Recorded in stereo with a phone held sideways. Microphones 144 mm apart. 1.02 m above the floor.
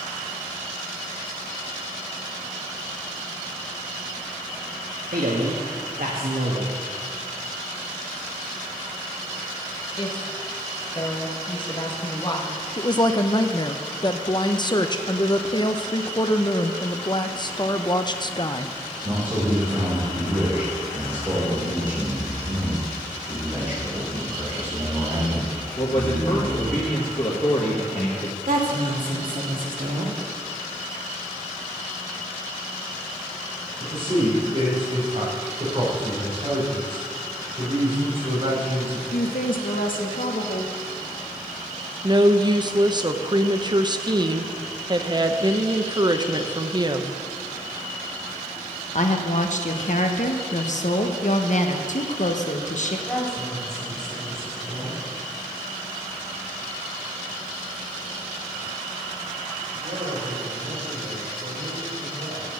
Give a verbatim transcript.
Thay đổi đặt lời It was like a nightmare, that blind search under the pale three-quarter moon in the black, star-blotched sky. Not so we found the rich and full of vision, immeasurable and precious memorandum. What was it first? Obedience to authority and That's nonsense, said Missus Dale. To perceive is, in fact, the property of intelligence. The reason to imagine a few things that are less improbable. No useless or premature scheme had had any encouragement from him. I have watched your character, your soul, your manner too closely to shift us.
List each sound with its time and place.
5.1 s a man speaking: 80° right, 1.1 m
10.0 s a woman speaking: 35° left (ahead or behind), 1.2 m
12.8 s a woman speaking: 30° left (ahead or behind), 0.5 m
19.0 s a man speaking: 20° right (ahead or behind), 4.5 m
25.8 s a man speaking: 35° left (ahead or behind), 1.5 m
28.5 s a woman speaking: 75° right (ahead or behind), 2 m
33.8 s a man speaking: 40° right (ahead or behind), 4.5 m
39.1 s a woman speaking: 80° left, 1.1 m
42.0 s a woman speaking: 30° right (ahead or behind), 0.7 m
49.0 s a woman speaking: 60° left (ahead or behind), 0.9 m
53.1 s a woman speaking: 5° left (ahead or behind), 3 m
59.7 s a man speaking: 65° right (ahead or behind), 3.5 m